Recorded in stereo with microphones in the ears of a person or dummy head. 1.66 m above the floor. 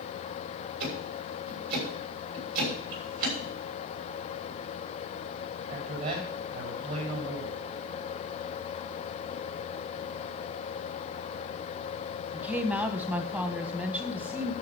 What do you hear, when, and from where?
0.8 s ticking: 50° right (ahead or behind), 7 m
5.7 s a man speaking: 50° right (ahead or behind), 7.5 m
12.3 s a woman speaking: 10° right (ahead or behind), 1.4 m